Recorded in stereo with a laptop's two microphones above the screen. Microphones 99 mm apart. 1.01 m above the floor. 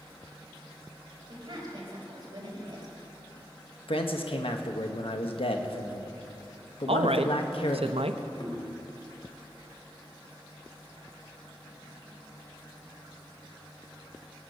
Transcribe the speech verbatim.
Francis came afterward when I was dead from it. The one with the black carrot, said Mike.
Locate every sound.
1.3 s a woman speaking: 45° right (ahead or behind), 5.5 m
3.9 s a man speaking: 70° left (ahead or behind), 1.3 m
6.9 s a woman speaking: 75° right (ahead or behind), 0.7 m
8.4 s knocking: 55° left (ahead or behind), 3 m